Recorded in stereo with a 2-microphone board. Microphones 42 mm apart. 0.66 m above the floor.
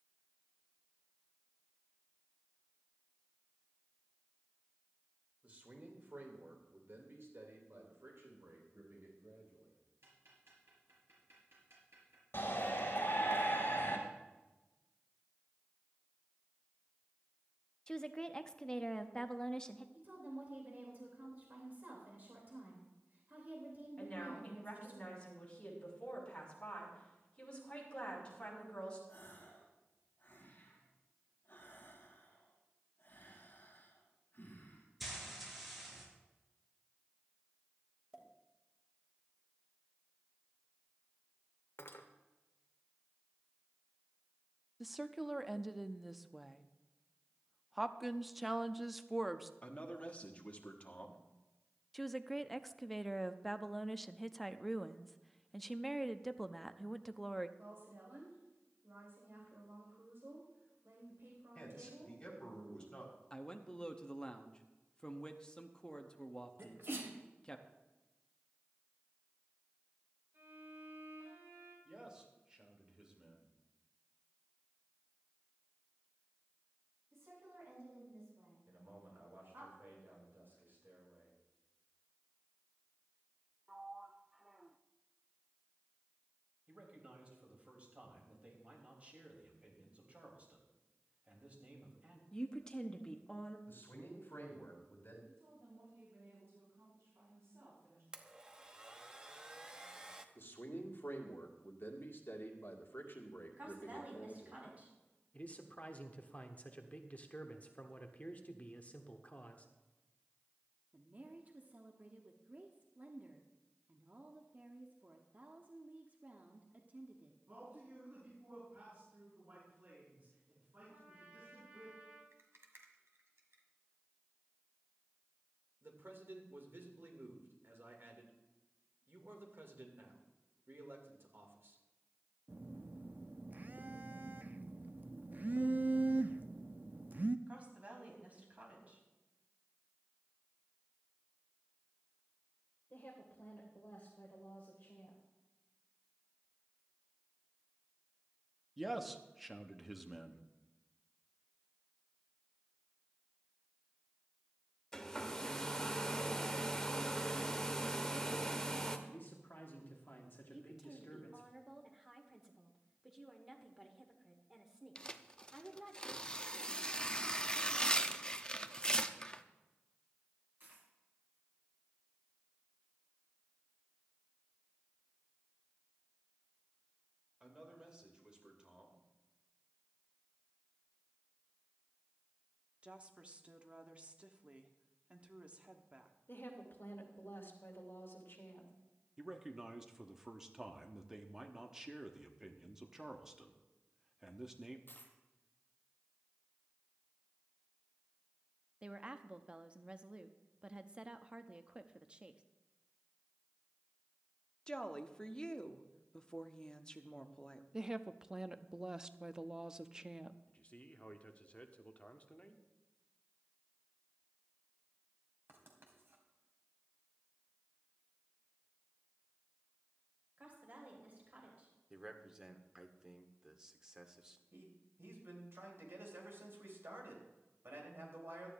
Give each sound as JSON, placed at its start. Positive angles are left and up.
{"t": 5.4, "sound": "a man speaking", "side_deg": -40, "distance_m": 3.0}
{"t": 10.0, "sound": "ticking", "side_deg": -75, "distance_m": 5.5}
{"t": 12.3, "sound": "a shout", "side_deg": 60, "distance_m": 4.5}
{"t": 17.9, "sound": "a woman speaking", "side_deg": 20, "distance_m": 0.7}
{"t": 19.9, "sound": "a woman speaking", "side_deg": -45, "distance_m": 3.0}
{"t": 24.0, "sound": "a woman speaking", "side_deg": 25, "distance_m": 6.0}
{"t": 29.1, "sound": "a gasp", "side_deg": 50, "distance_m": 3.5}
{"t": 35.0, "sound": "frying", "side_deg": 0, "distance_m": 4.0}
{"t": 38.1, "sound": "a pop", "side_deg": -25, "distance_m": 3.0}
{"t": 41.8, "sound": "cutlery clinking", "side_deg": 70, "distance_m": 1.1}
{"t": 44.8, "sound": "a woman speaking", "side_deg": 0, "distance_m": 0.6}
{"t": 49.6, "sound": "a man speaking", "side_deg": 30, "distance_m": 1.4}
{"t": 51.9, "sound": "a woman speaking", "side_deg": 5, "distance_m": 0.5}
{"t": 57.6, "sound": "a woman speaking", "side_deg": -60, "distance_m": 3.5}
{"t": 61.5, "sound": "a man speaking", "side_deg": 20, "distance_m": 4.5}
{"t": 63.3, "sound": "a man speaking", "side_deg": 20, "distance_m": 0.9}
{"t": 66.6, "sound": "a sneeze", "side_deg": -65, "distance_m": 3.5}
{"t": 70.3, "sound": "a violin", "side_deg": -65, "distance_m": 4.5}
{"t": 71.8, "sound": "a man speaking", "side_deg": -20, "distance_m": 2.5}
{"t": 77.1, "sound": "a woman speaking", "side_deg": -80, "distance_m": 6.5}
{"t": 78.7, "sound": "a man speaking", "side_deg": -55, "distance_m": 7.5}
{"t": 83.7, "sound": "a sliding door", "side_deg": -10, "distance_m": 0.6}
{"t": 86.7, "sound": "a man speaking", "side_deg": -35, "distance_m": 3.5}
{"t": 92.3, "sound": "a woman speaking", "side_deg": 20, "distance_m": 1.0}
{"t": 93.7, "sound": "a man speaking", "side_deg": 50, "distance_m": 7.0}
{"t": 95.2, "sound": "a woman speaking", "side_deg": -85, "distance_m": 5.5}
{"t": 98.1, "sound": "a blender", "side_deg": -15, "distance_m": 0.9}
{"t": 100.3, "sound": "a man speaking", "side_deg": 60, "distance_m": 2.0}
{"t": 103.6, "sound": "a woman speaking", "side_deg": -35, "distance_m": 5.5}
{"t": 105.3, "sound": "a man speaking", "side_deg": 35, "distance_m": 1.3}
{"t": 110.9, "sound": "a woman speaking", "side_deg": -40, "distance_m": 1.1}
{"t": 117.5, "sound": "a man speaking", "side_deg": -50, "distance_m": 6.0}
{"t": 120.9, "sound": "a trumpet", "side_deg": -30, "distance_m": 4.0}
{"t": 122.3, "sound": "a rattle", "side_deg": -75, "distance_m": 1.9}
{"t": 125.8, "sound": "a man speaking", "side_deg": -55, "distance_m": 2.5}
{"t": 132.5, "sound": "a phone buzzing", "side_deg": -40, "distance_m": 0.5}
{"t": 137.5, "sound": "a woman speaking", "side_deg": -35, "distance_m": 3.5}
{"t": 142.9, "sound": "a woman speaking", "side_deg": 50, "distance_m": 2.0}
{"t": 148.8, "sound": "a man speaking", "side_deg": 0, "distance_m": 0.9}
{"t": 154.9, "sound": "a hair dryer", "side_deg": 15, "distance_m": 1.1}
{"t": 159.1, "sound": "a man speaking", "side_deg": 50, "distance_m": 1.6}
{"t": 160.5, "sound": "a woman speaking", "side_deg": -10, "distance_m": 1.4}
{"t": 164.9, "sound": "tearing paper", "side_deg": 20, "distance_m": 0.6}
{"t": 170.6, "sound": "a dropped coin", "side_deg": -50, "distance_m": 3.0}
{"t": 177.4, "sound": "a man speaking", "side_deg": -20, "distance_m": 2.5}
{"t": 182.8, "sound": "a woman speaking", "side_deg": -30, "distance_m": 1.2}
{"t": 186.3, "sound": "a woman speaking", "side_deg": 60, "distance_m": 2.5}
{"t": 189.2, "sound": "a man speaking", "side_deg": -10, "distance_m": 1.0}
{"t": 194.9, "sound": "a dropped coin", "side_deg": 50, "distance_m": 1.4}
{"t": 198.8, "sound": "a woman speaking", "side_deg": -25, "distance_m": 0.6}
{"t": 204.7, "sound": "a woman speaking", "side_deg": 20, "distance_m": 0.9}
{"t": 207.7, "sound": "a woman speaking", "side_deg": -15, "distance_m": 0.6}
{"t": 210.5, "sound": "a man speaking", "side_deg": 30, "distance_m": 1.1}
{"t": 215.5, "sound": "writing", "side_deg": -60, "distance_m": 2.5}
{"t": 220.4, "sound": "a woman speaking", "side_deg": -40, "distance_m": 3.0}
{"t": 221.9, "sound": "a man speaking", "side_deg": -15, "distance_m": 1.4}
{"t": 224.5, "sound": "a man speaking", "side_deg": -65, "distance_m": 3.5}